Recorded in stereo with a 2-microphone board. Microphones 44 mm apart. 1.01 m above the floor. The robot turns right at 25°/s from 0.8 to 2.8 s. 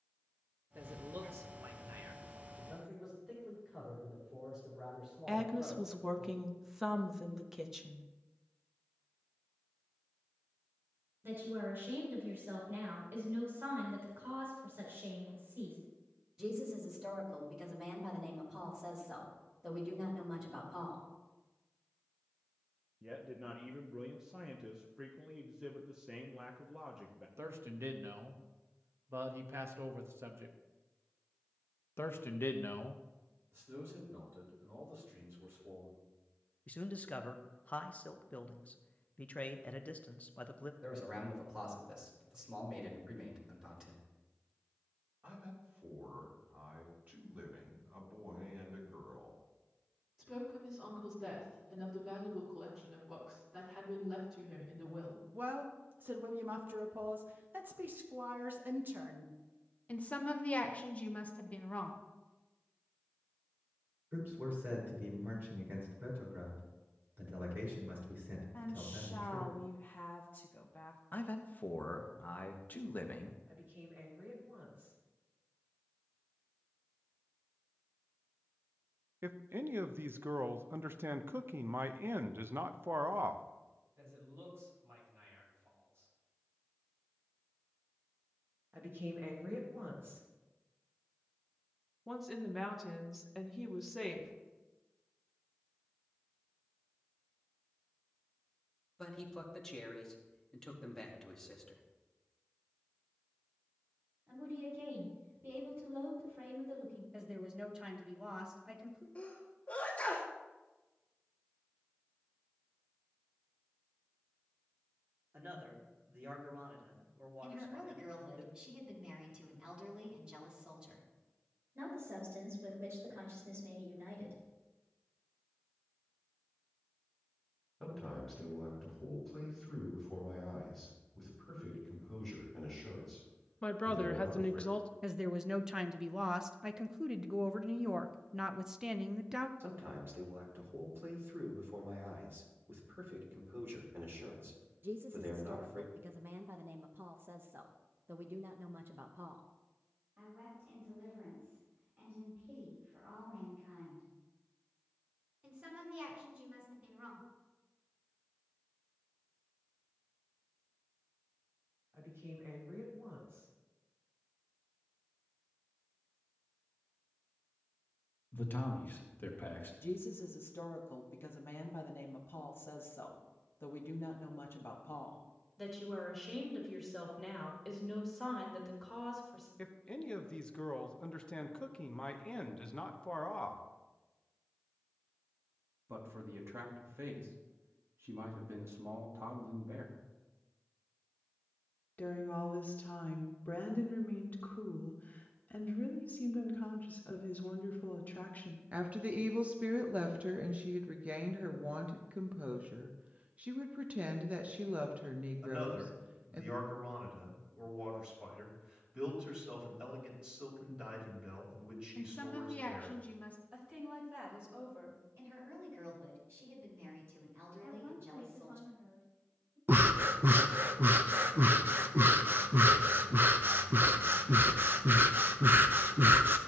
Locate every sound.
0.8 s a man speaking: 120° right, 1.1 m; by 2.5 s 80° right, 1.1 m
2.6 s a man speaking: 5° right (ahead or behind), 3.5 m; by 6.3 s 15° right (ahead or behind), 3.5 m
5.3 s a woman speaking: 10° right (ahead or behind), 0.9 m
11.2 s a woman speaking: 60° right (ahead or behind), 3 m
16.4 s a woman speaking: 20° right (ahead or behind), 3 m
23.0 s a man speaking: 10° right (ahead or behind), 0.8 m
27.4 s a man speaking: 75° right (ahead or behind), 1.0 m
32.0 s a man speaking: 60° left (ahead or behind), 0.8 m
33.5 s a man speaking: 65° right (ahead or behind), 4.5 m
36.7 s a man speaking: 35° left (ahead or behind), 0.7 m
40.8 s a man speaking: 20° right (ahead or behind), 3.5 m
45.2 s a man speaking: 45° right (ahead or behind), 3 m
50.2 s a woman speaking: 20° right (ahead or behind), 4 m
55.3 s a woman speaking: 45° right (ahead or behind), 1.2 m
59.9 s a woman speaking: 35° left (ahead or behind), 0.9 m
64.1 s a man speaking: 50° right (ahead or behind), 4.5 m
68.5 s a woman speaking: 45° left (ahead or behind), 0.8 m
71.1 s a man speaking: 45° left (ahead or behind), 1.0 m
73.5 s a woman speaking: 45° right (ahead or behind), 3 m
79.2 s a man speaking: 60° right (ahead or behind), 0.5 m
84.0 s a man speaking: 80° right, 5 m
88.7 s a woman speaking: 55° right (ahead or behind), 1.6 m
92.1 s a woman speaking: centre (ahead or behind), 0.8 m
99.0 s a man speaking: 10° left (ahead or behind), 1.6 m
104.3 s a woman speaking: 65° right (ahead or behind), 5 m
107.1 s a woman speaking: 20° right (ahead or behind), 2 m
109.2 s a sneeze: 35° left (ahead or behind), 2.0 m
115.3 s a man speaking: 55° right (ahead or behind), 2.5 m
117.4 s a woman speaking: 20° right (ahead or behind), 2.5 m
121.8 s a woman speaking: 85° right, 3.5 m
127.8 s a man speaking: 5° left (ahead or behind), 3 m
133.6 s a woman speaking: 25° left (ahead or behind), 0.7 m
135.0 s a woman speaking: 10° right (ahead or behind), 0.5 m
139.6 s a man speaking: 60° right (ahead or behind), 2.5 m
144.8 s a woman speaking: 55° right (ahead or behind), 0.6 m
150.2 s a woman speaking: 55° right (ahead or behind), 5 m
155.4 s a woman speaking: 45° right (ahead or behind), 4 m
161.9 s a woman speaking: 65° right (ahead or behind), 4.5 m
168.3 s a man speaking: 50° left (ahead or behind), 1.7 m
169.8 s a woman speaking: 60° left (ahead or behind), 1.4 m
175.6 s a woman speaking: 5° right (ahead or behind), 1.6 m
179.6 s a man speaking: 20° left (ahead or behind), 0.9 m
185.9 s a man speaking: 75° right (ahead or behind), 1.6 m
192.0 s a woman speaking: 40° left (ahead or behind), 1.1 m
198.7 s a woman speaking: 30° right (ahead or behind), 0.8 m
205.4 s a man speaking: 25° right (ahead or behind), 4 m
211.9 s a woman speaking: 35° left (ahead or behind), 1.0 m
213.5 s a woman speaking: 30° right (ahead or behind), 4 m
215.2 s a woman speaking: 75° right (ahead or behind), 5 m
217.6 s a woman speaking: 85° right, 5 m
219.7 s breathing: 50° right (ahead or behind), 0.5 m